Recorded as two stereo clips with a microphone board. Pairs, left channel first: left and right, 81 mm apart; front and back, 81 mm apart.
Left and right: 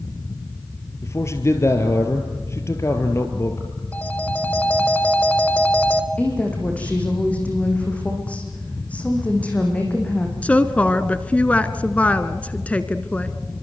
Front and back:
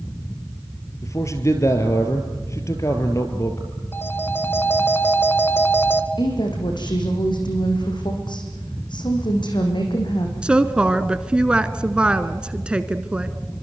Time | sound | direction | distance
1.0 | a man speaking | 45° left | 2.5 m
3.9 | a phone ringing | 35° left | 1.0 m
6.2 | a woman speaking | 20° left | 5.5 m
10.4 | a woman speaking | 125° left | 1.2 m